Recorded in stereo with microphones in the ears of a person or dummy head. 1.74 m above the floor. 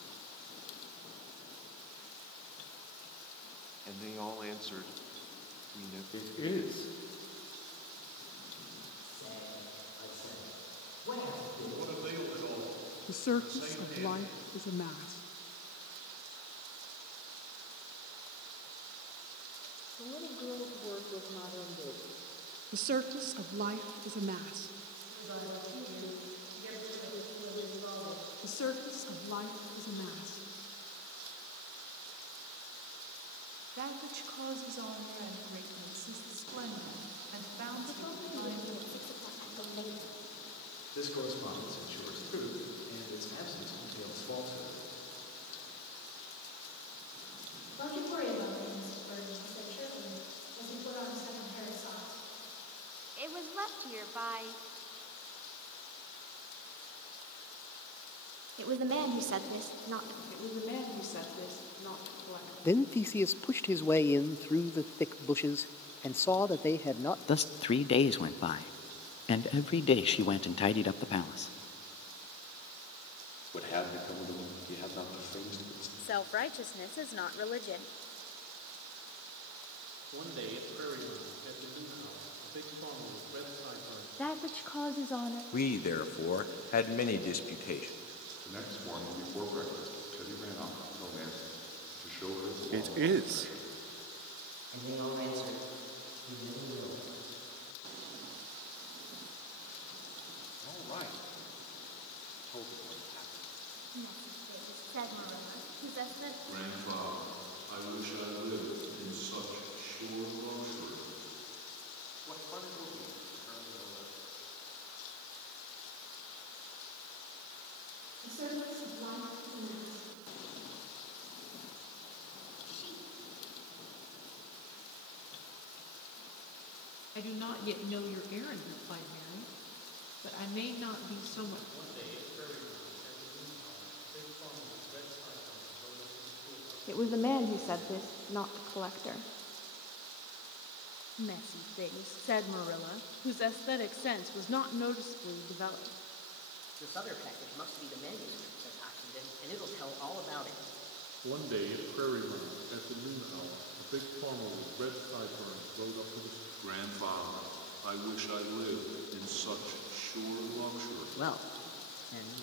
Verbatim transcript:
And they all answered, "We know it is." What availed it all? The surface of life is a mask. The little girl's word was not ended. The surface of life is a mask. The surface of life is a mask. That which causes honor and greatness is the splendor and bounty of the This correspondence ensures truth, and its absence entails falsehood. Don't you worry about things, Burns said cheerfully as he put on a second pair of socks. It was left here by... It was the man who said this, not... It was the man who said this, not what. Then Theseus pushed his way in through the thick bushes and saw that they had not... Thus three days went by, and every day she went and tidied up the palace. What had become of the woman? He had not the things to do. Self-righteousness is not religion. One day at Prairie Room, at the new house, a big funnel with red sideburns. That which causes honor. We, therefore, had many disputations. The next morning before breakfast, Teddy ran up and told Nancy to show her the It is. And they all answered, "We never will." All right. Told them what happened. Yes, said Marilla, who says that... Grandfather, I wish I lived in such sure luxury. What fun it will be to turn the left. The service of life is a mask. I do not yet know your errand, replied Mary, but I may not be so much. One day at Prairie Room, at the new house, big funnel with red sideburns. It was the man who said this, not the collector. Messy things, said Marilla, whose aesthetic sense was not noticeably developed. This other package must be the manuscript, said Oxenden, and it'll tell all about it. One day at Prairie Room, at the noon hour, a big funnel with red sideburns rode up to the street. Grandfather, I wish I lived in such sure luxury. Well, and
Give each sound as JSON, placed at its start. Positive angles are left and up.
{"t": 3.9, "sound": "a man speaking", "side_deg": 5, "distance_m": 1.3}
{"t": 6.1, "sound": "a man speaking", "side_deg": 30, "distance_m": 2.0}
{"t": 9.0, "sound": "a man speaking", "side_deg": 80, "distance_m": 6.5}
{"t": 11.7, "sound": "a man speaking", "side_deg": -65, "distance_m": 5.5}
{"t": 13.1, "sound": "a woman speaking", "side_deg": 50, "distance_m": 0.6}
{"t": 20.0, "sound": "a woman speaking", "side_deg": 25, "distance_m": 3.0}
{"t": 22.7, "sound": "a woman speaking", "side_deg": -50, "distance_m": 1.4}
{"t": 25.1, "sound": "a woman speaking", "side_deg": -75, "distance_m": 9.5}
{"t": 28.4, "sound": "a woman speaking", "side_deg": 90, "distance_m": 1.9}
{"t": 33.8, "sound": "a woman speaking", "side_deg": -50, "distance_m": 2.5}
{"t": 37.9, "sound": "a woman speaking", "side_deg": 55, "distance_m": 4.0}
{"t": 41.0, "sound": "a man speaking", "side_deg": 80, "distance_m": 6.5}
{"t": 47.8, "sound": "a woman speaking", "side_deg": 50, "distance_m": 7.5}
{"t": 53.2, "sound": "a woman speaking", "side_deg": -10, "distance_m": 1.2}
{"t": 58.6, "sound": "a woman speaking", "side_deg": -75, "distance_m": 1.9}
{"t": 60.3, "sound": "a woman speaking", "side_deg": 65, "distance_m": 3.5}
{"t": 62.6, "sound": "a man speaking", "side_deg": 15, "distance_m": 0.6}
{"t": 67.3, "sound": "a man speaking", "side_deg": 30, "distance_m": 0.6}
{"t": 73.5, "sound": "a man speaking", "side_deg": 45, "distance_m": 4.0}
{"t": 76.0, "sound": "a woman speaking", "side_deg": 50, "distance_m": 0.6}
{"t": 80.1, "sound": "a man speaking", "side_deg": -75, "distance_m": 3.0}
{"t": 84.2, "sound": "a woman speaking", "side_deg": 10, "distance_m": 0.8}
{"t": 85.5, "sound": "a man speaking", "side_deg": 50, "distance_m": 1.1}
{"t": 88.5, "sound": "a man speaking", "side_deg": 5, "distance_m": 4.0}
{"t": 92.7, "sound": "a man speaking", "side_deg": -60, "distance_m": 0.6}
{"t": 94.7, "sound": "a man speaking", "side_deg": -65, "distance_m": 9.0}
{"t": 100.6, "sound": "a man speaking", "side_deg": 30, "distance_m": 3.0}
{"t": 103.9, "sound": "a woman speaking", "side_deg": -60, "distance_m": 2.5}
{"t": 106.4, "sound": "a man speaking", "side_deg": -60, "distance_m": 6.0}
{"t": 112.3, "sound": "a man speaking", "side_deg": 15, "distance_m": 4.0}
{"t": 118.2, "sound": "a woman speaking", "side_deg": -40, "distance_m": 6.0}
{"t": 122.7, "sound": "a woman speaking", "side_deg": 40, "distance_m": 5.5}
{"t": 127.2, "sound": "a woman speaking", "side_deg": 60, "distance_m": 1.8}
{"t": 131.7, "sound": "a man speaking", "side_deg": 10, "distance_m": 7.0}
{"t": 136.9, "sound": "a woman speaking", "side_deg": 15, "distance_m": 0.8}
{"t": 141.2, "sound": "a woman speaking", "side_deg": 55, "distance_m": 1.0}
{"t": 146.8, "sound": "a man speaking", "side_deg": 15, "distance_m": 3.0}
{"t": 151.2, "sound": "a man speaking", "side_deg": -70, "distance_m": 1.6}
{"t": 156.6, "sound": "a man speaking", "side_deg": -75, "distance_m": 3.0}
{"t": 161.2, "sound": "a man speaking", "side_deg": 60, "distance_m": 0.9}